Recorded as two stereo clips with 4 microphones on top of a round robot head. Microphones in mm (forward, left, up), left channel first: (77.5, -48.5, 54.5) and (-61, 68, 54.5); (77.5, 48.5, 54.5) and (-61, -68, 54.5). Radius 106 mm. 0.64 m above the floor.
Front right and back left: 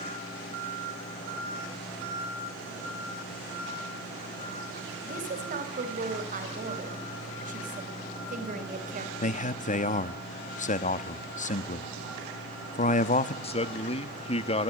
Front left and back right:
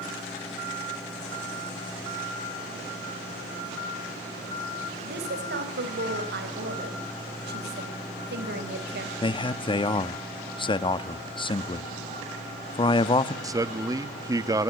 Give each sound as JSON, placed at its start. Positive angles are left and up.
{"t": 5.0, "sound": "a woman speaking", "azimuth_deg": -170, "distance_m": 4.0}
{"t": 9.2, "sound": "a man speaking", "azimuth_deg": -15, "distance_m": 1.1}
{"t": 13.4, "sound": "a man speaking", "azimuth_deg": -80, "distance_m": 1.0}